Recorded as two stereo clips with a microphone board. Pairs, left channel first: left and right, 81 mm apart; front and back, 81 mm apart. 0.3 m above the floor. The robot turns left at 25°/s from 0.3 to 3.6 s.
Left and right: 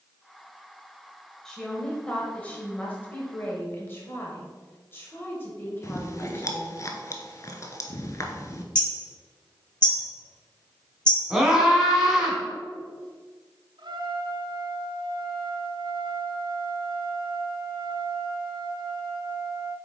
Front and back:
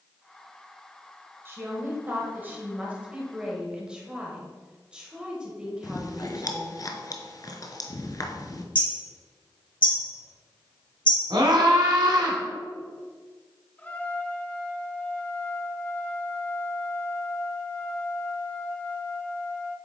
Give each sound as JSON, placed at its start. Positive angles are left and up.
{"t": 1.4, "sound": "a woman speaking", "azimuth_deg": 170, "distance_m": 1.3}
{"t": 5.8, "sound": "chewing", "azimuth_deg": 40, "distance_m": 0.8}
{"t": 8.8, "sound": "hammering", "azimuth_deg": 10, "distance_m": 2.5}
{"t": 11.3, "sound": "a scream", "azimuth_deg": -175, "distance_m": 2.0}
{"t": 13.8, "sound": "a trumpet", "azimuth_deg": -70, "distance_m": 0.6}